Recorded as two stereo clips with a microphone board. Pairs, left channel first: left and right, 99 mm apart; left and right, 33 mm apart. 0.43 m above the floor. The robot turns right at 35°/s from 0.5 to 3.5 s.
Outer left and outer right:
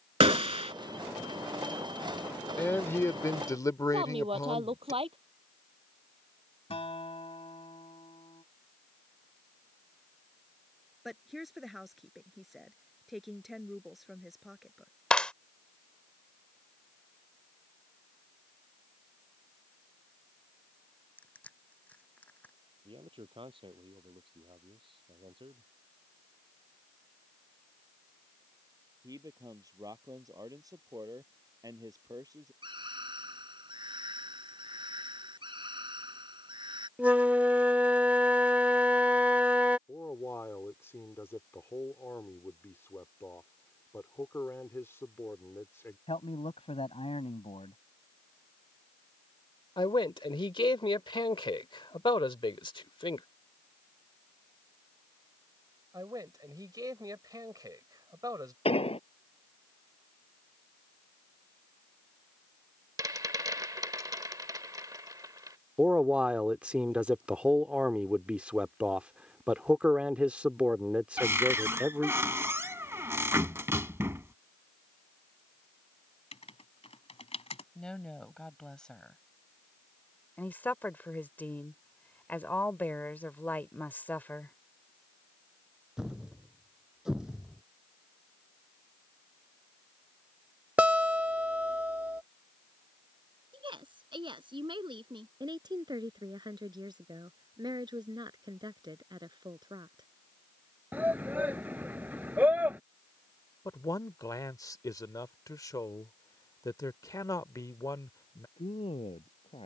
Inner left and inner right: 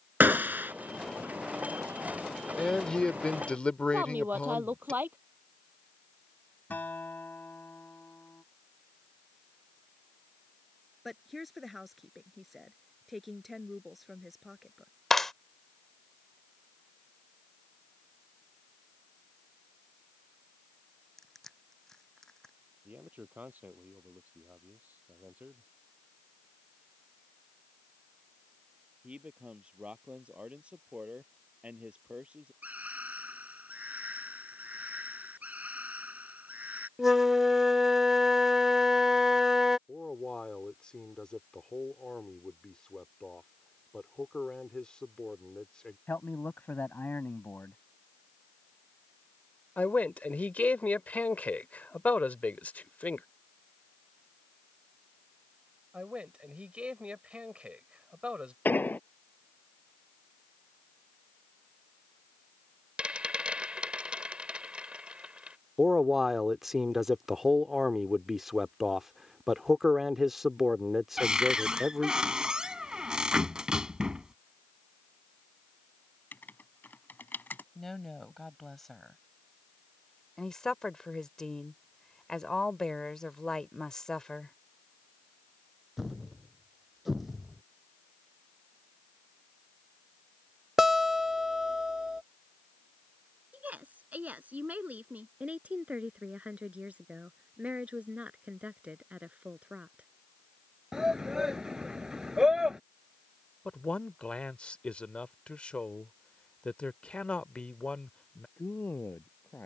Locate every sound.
0.2 s a gunshot: 70° right (ahead or behind); by 0.7 s 75° right (ahead or behind)
2.6 s a man speaking: 25° left; by 4.9 s 55° left
3.9 s a woman speaking: 65° right (ahead or behind)
6.7 s a guitar: 70° left (ahead or behind)
11.1 s a woman speaking: centre (ahead or behind)
15.1 s a clap: 10° left (ahead or behind)
21.2 s crushing: 15° left (ahead or behind)
22.9 s a man speaking: 55° right (ahead or behind)
29.0 s a man speaking: 35° right (ahead or behind)
32.6 s a scream: 50° right (ahead or behind)
37.0 s a flute: 15° right (ahead or behind)
39.9 s a man speaking: 25° left (ahead or behind)
46.1 s a man speaking: 70° left (ahead or behind)
49.8 s a man speaking: 50° left (ahead or behind)
55.9 s a man speaking: 35° right (ahead or behind)
58.6 s an explosion: 65° left (ahead or behind)
63.0 s a rattle: 35° right (ahead or behind)
65.8 s a man speaking: 10° right (ahead or behind)
71.2 s a cupboard door: 25° right (ahead or behind)
76.3 s writing: 80° left
77.8 s a woman speaking: 5° left (ahead or behind)
80.4 s a woman speaking: 15° left (ahead or behind)
86.0 s a thud: 5° right (ahead or behind)
90.8 s a guitar: 15° right (ahead or behind)
93.5 s a woman speaking: 50° right (ahead or behind)
95.4 s a woman speaking: 45° right (ahead or behind)
100.9 s a shout: 15° right (ahead or behind)
103.7 s a man speaking: 35° left (ahead or behind)
108.6 s a man speaking: 65° left (ahead or behind)